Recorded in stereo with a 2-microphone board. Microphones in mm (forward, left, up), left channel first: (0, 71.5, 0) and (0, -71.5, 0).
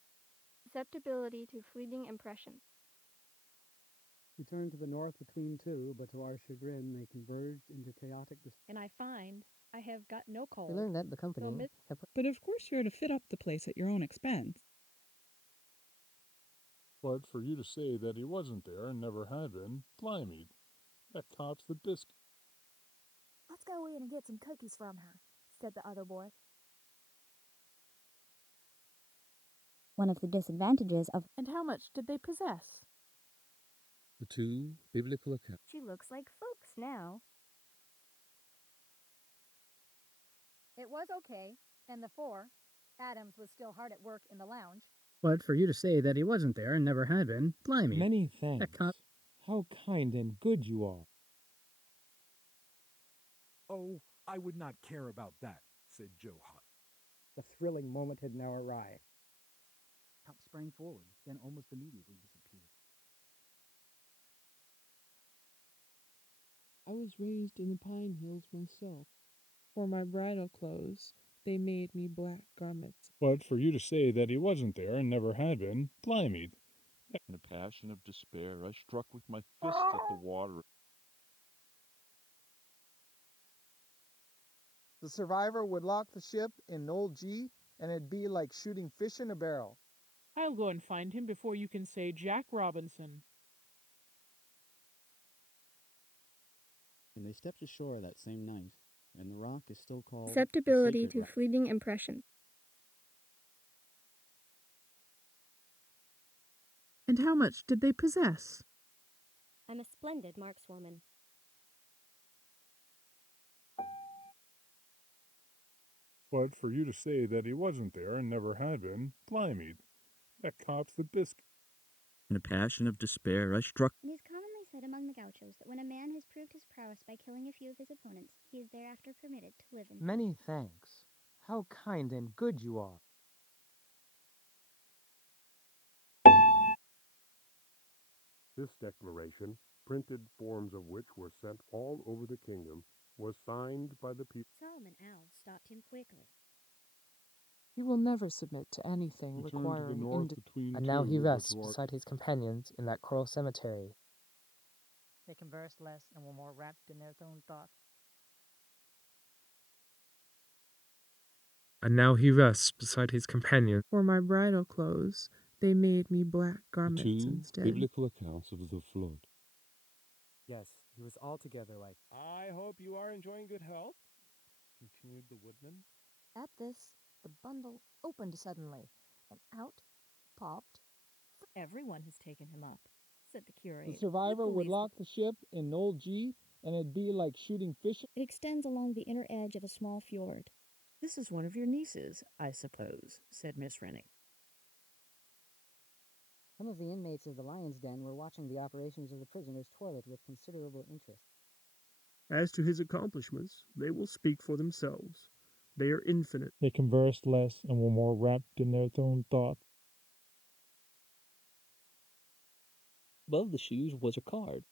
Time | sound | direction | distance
0.7 | a woman speaking | 10° right (ahead or behind) | ?
4.4 | a man speaking | 75° left (ahead or behind) | ?
8.7 | a woman speaking | 75° right (ahead or behind) | ?
10.7 | a man speaking | 20° left (ahead or behind) | ?
12.2 | a woman speaking | 55° left (ahead or behind) | ?
17.0 | a man speaking | 35° left (ahead or behind) | ?
23.5 | a woman speaking | 30° right (ahead or behind) | ?
30.0 | a woman speaking | 25° right (ahead or behind) | ?
31.4 | a woman speaking | 15° right (ahead or behind) | ?
34.2 | a man speaking | 35° right (ahead or behind) | ?
35.7 | a woman speaking | 15° left (ahead or behind) | ?
40.8 | a woman speaking | 25° right (ahead or behind) | ?
45.2 | a man speaking | 30° right (ahead or behind) | ?
47.9 | a man speaking | 40° right (ahead or behind) | ?
53.7 | a man speaking | 5° right (ahead or behind) | ?
57.4 | a man speaking | 80° left | ?
60.2 | a man speaking | 25° right (ahead or behind) | ?
66.9 | a woman speaking | 65° left (ahead or behind) | ?
69.8 | a woman speaking | 45° left (ahead or behind) | ?
73.2 | a man speaking | 55° left (ahead or behind) | ?
77.3 | a man speaking | 40° right (ahead or behind) | ?
79.6 | a cat meowing | 30° right (ahead or behind) | ?
85.0 | a woman speaking | 30° left (ahead or behind) | ?
90.4 | a woman speaking | 60° right (ahead or behind) | ?
97.2 | a man speaking | 70° left (ahead or behind) | ?
100.3 | a woman speaking | 15° right (ahead or behind) | ?
107.1 | a woman speaking | 20° right (ahead or behind) | ?
109.7 | a woman speaking | 45° right (ahead or behind) | ?
113.8 | a piano | 45° left (ahead or behind) | ?
116.3 | a man speaking | 65° right (ahead or behind) | ?
122.3 | a man speaking | 15° left (ahead or behind) | ?
124.0 | a woman speaking | 70° right (ahead or behind) | ?
130.0 | a man speaking | 10° left (ahead or behind) | ?
136.2 | a piano | 70° left (ahead or behind) | ?
138.6 | a man speaking | 35° left (ahead or behind) | ?
144.5 | a woman speaking | 75° left (ahead or behind) | ?
147.8 | a woman speaking | 40° left (ahead or behind) | ?
149.4 | a man speaking | 50° left (ahead or behind) | ?
150.7 | a man speaking | 35° left (ahead or behind) | ?
155.3 | a man speaking | 25° right (ahead or behind) | ?
161.8 | a man speaking | centre (ahead or behind) | ?
163.9 | a woman speaking | 25° right (ahead or behind) | ?
166.9 | a man speaking | 55° right (ahead or behind) | ?
170.5 | a man speaking | 40° left (ahead or behind) | ?
172.1 | a man speaking | 85° left | ?
176.3 | a woman speaking | 25° right (ahead or behind) | ?
181.6 | a woman speaking | 75° left (ahead or behind) | ?
183.9 | a woman speaking | 35° right (ahead or behind) | ?
188.2 | a woman speaking | 50° left (ahead or behind) | ?
191.0 | a woman speaking | 80° right | ?
196.6 | a man speaking | 50° left (ahead or behind) | ?
202.3 | a man speaking | 25° left (ahead or behind) | ?
206.6 | a man speaking | 45° right (ahead or behind) | ?
213.3 | a man speaking | 45° left (ahead or behind) | ?